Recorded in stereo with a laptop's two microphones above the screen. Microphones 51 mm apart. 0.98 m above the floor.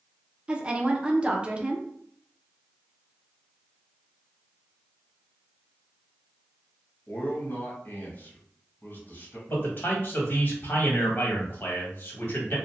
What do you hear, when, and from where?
0.5 s a woman speaking: 25° right (ahead or behind), 0.6 m
7.1 s a man speaking: 40° left (ahead or behind), 1.5 m
9.5 s a man speaking: 45° left (ahead or behind), 1.4 m